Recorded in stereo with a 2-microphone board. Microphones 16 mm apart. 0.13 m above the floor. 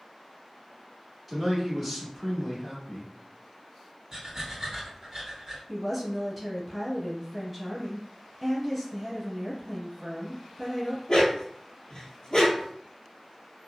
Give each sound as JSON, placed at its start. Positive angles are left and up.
{"t": 1.3, "sound": "a man speaking", "side_deg": -10, "distance_m": 1.2}
{"t": 4.1, "sound": "breathing", "side_deg": -30, "distance_m": 1.9}
{"t": 5.7, "sound": "a woman speaking", "side_deg": -5, "distance_m": 1.4}
{"t": 11.1, "sound": "a dog barking", "side_deg": 45, "distance_m": 0.7}